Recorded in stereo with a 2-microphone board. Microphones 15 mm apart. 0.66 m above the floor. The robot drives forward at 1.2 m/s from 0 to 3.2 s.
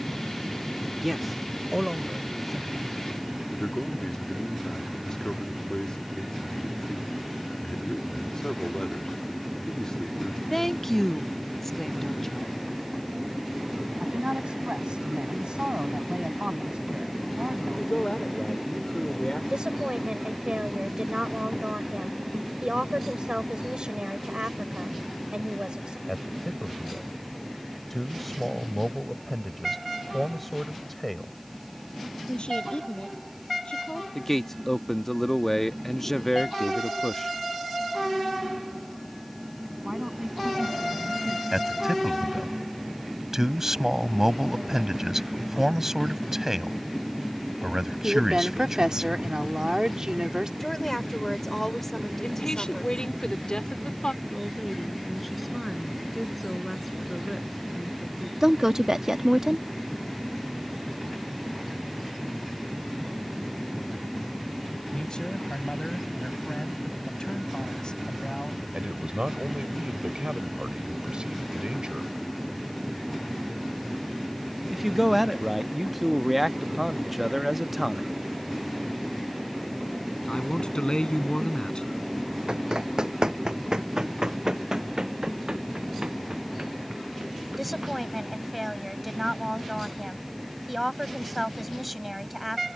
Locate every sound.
1.0 s a man speaking: 5° right (ahead or behind); by 3.2 s centre (ahead or behind)
3.5 s a man speaking: 45° left (ahead or behind)
10.5 s a woman speaking: 15° left (ahead or behind)
14.0 s a man speaking: 80° right
17.6 s a man speaking: 65° left (ahead or behind)
19.5 s a woman speaking: 70° right (ahead or behind)
26.1 s a man speaking: 5° left (ahead or behind)
32.3 s a woman speaking: 80° left
34.1 s a man speaking: 20° left (ahead or behind)
39.8 s a woman speaking: 25° right (ahead or behind)
41.5 s a man speaking: 25° right (ahead or behind)
48.0 s a woman speaking: 50° right (ahead or behind)
50.6 s a woman speaking: 20° left (ahead or behind)
52.2 s a woman speaking: 65° left (ahead or behind)
54.2 s a woman speaking: centre (ahead or behind)
58.4 s a woman speaking: 35° right (ahead or behind)
64.9 s a man speaking: 55° left (ahead or behind)
68.7 s a man speaking: 75° right (ahead or behind)
74.7 s a man speaking: 10° right (ahead or behind)
80.2 s a man speaking: 60° left (ahead or behind)
82.5 s running footsteps: 50° right (ahead or behind); by 87.9 s 40° right (ahead or behind)
87.6 s a woman speaking: 5° right (ahead or behind)